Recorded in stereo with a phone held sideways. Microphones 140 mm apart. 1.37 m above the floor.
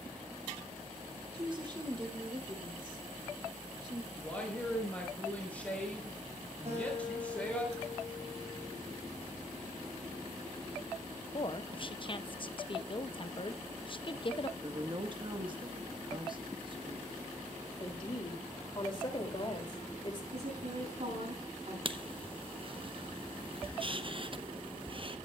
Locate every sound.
1.3 s a woman speaking: 35° right (ahead or behind), 2.5 m
4.1 s a woman speaking: 10° left (ahead or behind), 4.5 m
6.7 s a guitar: 50° right (ahead or behind), 6.5 m
11.3 s a woman speaking: 40° left (ahead or behind), 0.6 m
14.6 s a woman speaking: 35° right (ahead or behind), 1.5 m
17.8 s a woman speaking: 35° left (ahead or behind), 3 m
20.3 s a woman speaking: 50° right (ahead or behind), 9.5 m
21.9 s writing: 40° right (ahead or behind), 0.7 m